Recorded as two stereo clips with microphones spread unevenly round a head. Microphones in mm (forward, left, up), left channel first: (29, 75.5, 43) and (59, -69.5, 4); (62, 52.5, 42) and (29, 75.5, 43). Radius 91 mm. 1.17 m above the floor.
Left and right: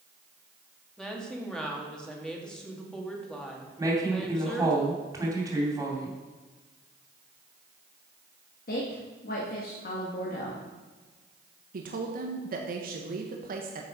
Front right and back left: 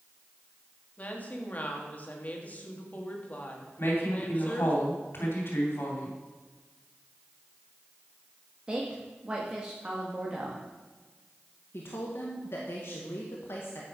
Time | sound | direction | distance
1.0 | a woman speaking | 15° left | 2 m
3.8 | a woman speaking | 10° right | 3 m
8.7 | a woman speaking | 80° left | 1.5 m
11.7 | a woman speaking | 70° right | 1.1 m